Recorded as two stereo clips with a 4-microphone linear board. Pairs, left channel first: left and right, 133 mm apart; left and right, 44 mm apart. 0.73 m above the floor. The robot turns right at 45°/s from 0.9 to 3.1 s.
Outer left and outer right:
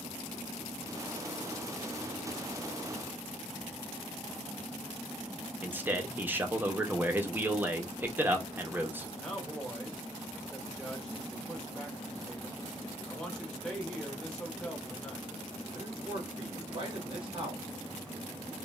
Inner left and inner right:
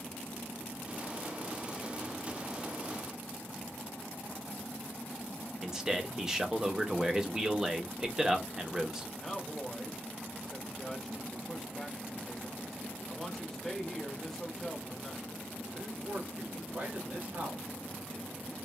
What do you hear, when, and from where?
5.6 s a man speaking: 15° right (ahead or behind), 0.7 m
9.2 s a man speaking: 5° left (ahead or behind), 1.0 m
15.7 s a man speaking: 45° right (ahead or behind), 1.1 m